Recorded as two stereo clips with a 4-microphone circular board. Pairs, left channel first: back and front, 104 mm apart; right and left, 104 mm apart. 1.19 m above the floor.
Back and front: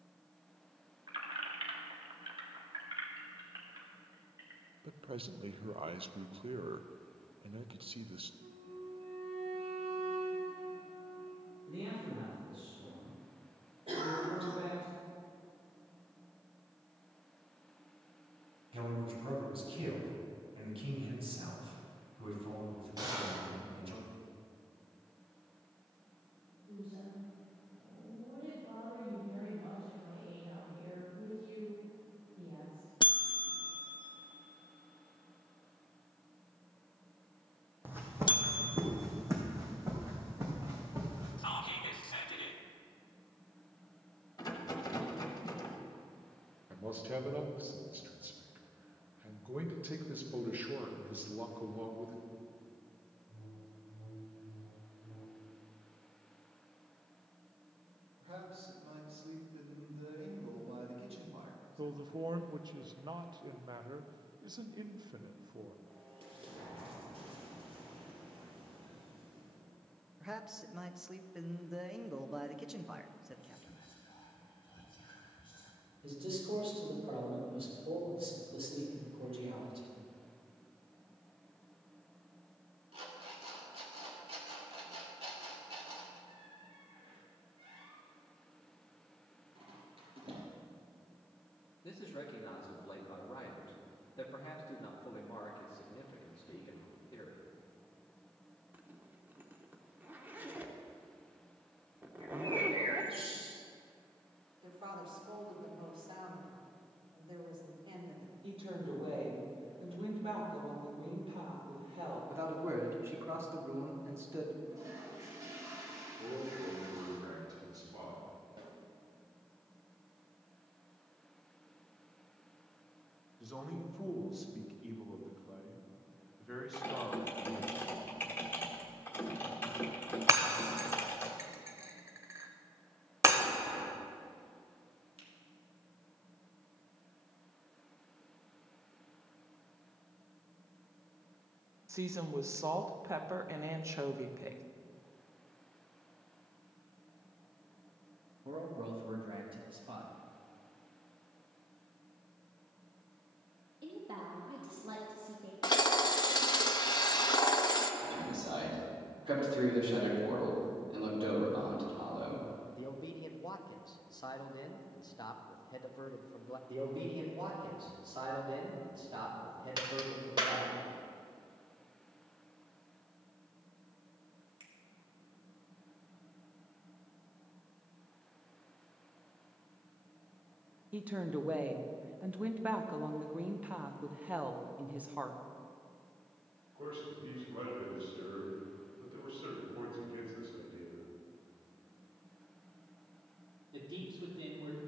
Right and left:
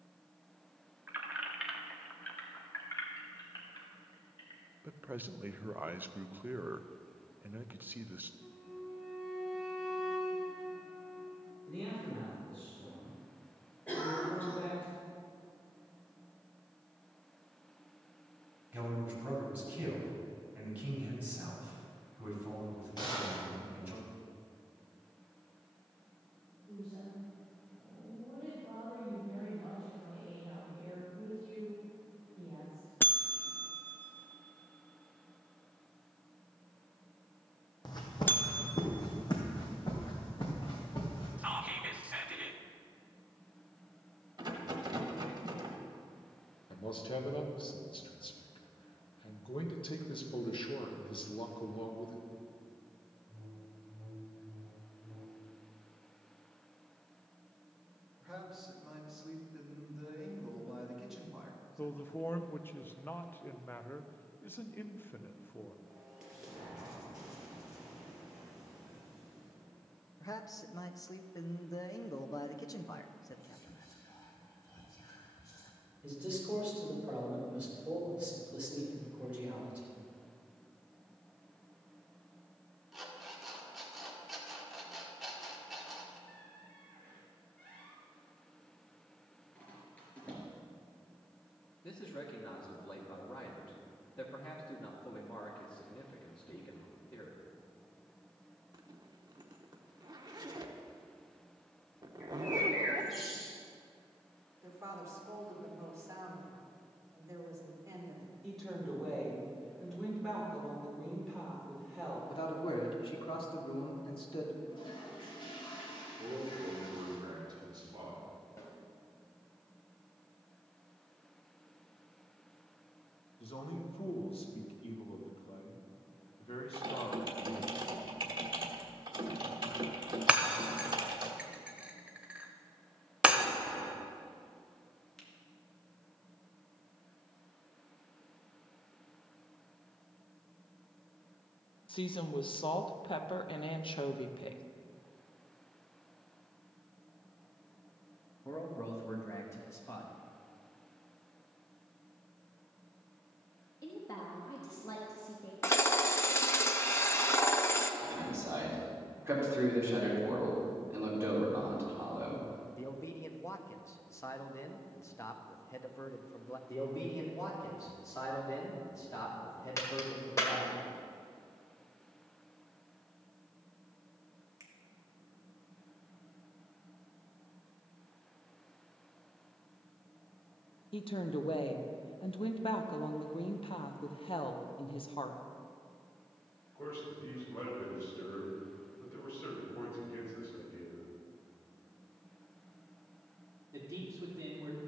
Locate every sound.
1.1 s keys jangling: 25° left, 1.2 m; by 4.6 s 60° right, 2.5 m
4.8 s a man speaking: 20° left, 0.5 m
8.4 s a flute: straight ahead, 1.0 m
11.7 s a man speaking: 15° right, 4 m
13.9 s a cough: 15° right, 5 m
18.7 s a man speaking: 15° left, 5.5 m
23.0 s a gunshot: 45° right, 5.5 m
26.7 s a woman speaking: 5° right, 4.5 m
33.0 s a bell: 155° right, 0.7 m
37.9 s footsteps: 65° right, 1.9 m; by 41.3 s 50° right, 4.5 m
41.4 s whispering: 165° left, 0.8 m
44.4 s a rattle: 130° left, 1.3 m
46.7 s a man speaking: 70° right, 1.4 m
53.3 s a whoosh: 20° right, 3.5 m
58.2 s a man speaking: 5° left, 2 m
61.8 s a man speaking: 25° right, 0.6 m
65.9 s an explosion: 5° left, 4.5 m
70.2 s a man speaking: 80° right, 0.6 m
73.3 s whispering: 145° right, 1.3 m
76.0 s a man speaking: 15° left, 4 m
82.9 s an alarm clock: straight ahead, 2 m
86.3 s a squeak: 15° right, 3.5 m
91.8 s a man speaking: 130° right, 1.3 m
98.7 s a zipper: 65° left, 1.0 m
102.2 s a bird: straight ahead, 4 m
104.6 s a woman speaking: 30° left, 3 m
108.4 s a woman speaking: straight ahead, 5 m
112.3 s a man speaking: 65° right, 2 m
114.7 s a toilet flushing: 55° right, 2.5 m
116.2 s a man speaking: 40° left, 3 m
118.6 s a snare drum: 35° right, 2.5 m
123.4 s a man speaking: 90° right, 1.7 m
126.7 s typing on a keyboard: 115° left, 1.3 m
130.3 s breaking glass: 25° left, 1.0 m
135.2 s a finger snap: 5° right, 2 m
141.9 s a woman speaking: 60° right, 0.7 m
148.4 s a man speaking: 30° right, 1.2 m
153.8 s a woman speaking: 40° right, 1.3 m
155.6 s hammering: 150° right, 0.6 m
158.0 s a man speaking: 25° left, 3.5 m
162.8 s a man speaking: 145° right, 0.9 m
166.7 s a man speaking: 35° right, 3.5 m
169.8 s a crack: 35° right, 1.7 m
174.6 s a finger snap: 35° left, 1.5 m
180.9 s a woman speaking: 75° right, 0.8 m
186.8 s a man speaking: 30° right, 4.5 m
193.7 s a man speaking: 30° left, 3.5 m